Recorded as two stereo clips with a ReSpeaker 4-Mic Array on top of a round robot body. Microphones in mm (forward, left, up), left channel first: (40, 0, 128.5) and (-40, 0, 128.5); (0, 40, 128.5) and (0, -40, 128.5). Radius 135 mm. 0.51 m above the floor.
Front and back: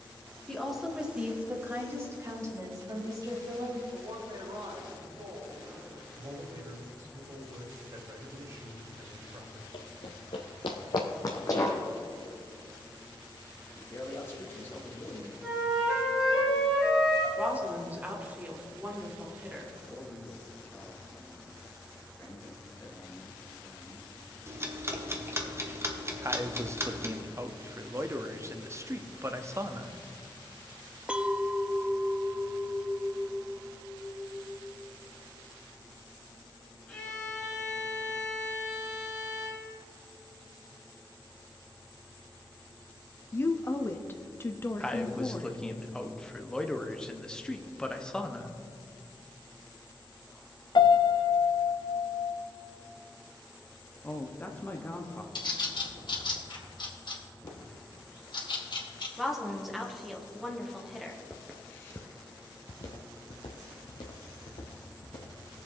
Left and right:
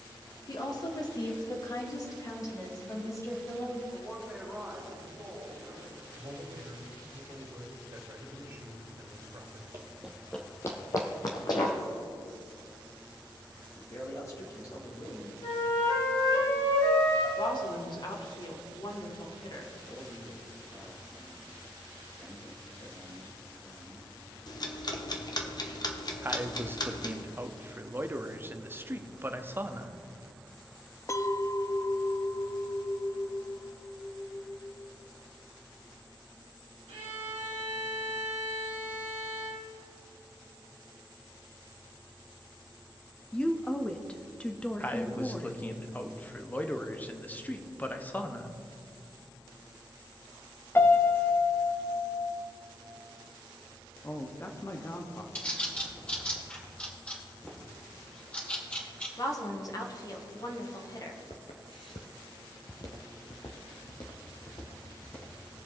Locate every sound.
0.5 s a woman speaking: 80° left, 1.7 m; by 3.8 s 145° left, 4 m
3.9 s a woman speaking: straight behind, 4 m
6.2 s a man speaking: 140° right, 2.5 m
9.7 s running footsteps: 30° right, 0.7 m; by 11.8 s 55° left, 1.4 m
13.8 s a man speaking: 55° left, 2.0 m
15.4 s a flute: 95° left, 4 m
17.4 s a woman speaking: 110° left, 1.8 m
19.9 s a man speaking: 60° left, 2 m
24.5 s ticking: 125° left, 1.2 m
26.2 s a man speaking: 140° right, 0.9 m
31.1 s a clink: 110° left, 0.5 m
36.9 s a violin: 75° right, 1.8 m
43.3 s a woman speaking: 25° left, 0.9 m
44.8 s a man speaking: 65° left, 1.0 m
50.8 s a piano: 25° left, 0.7 m
54.0 s a man speaking: 55° left, 1.1 m
55.4 s a bird: 15° left, 1.9 m
59.2 s a woman speaking: 90° left, 1.4 m
61.3 s footsteps: 105° left, 0.5 m; by 65.7 s 35° left, 2.5 m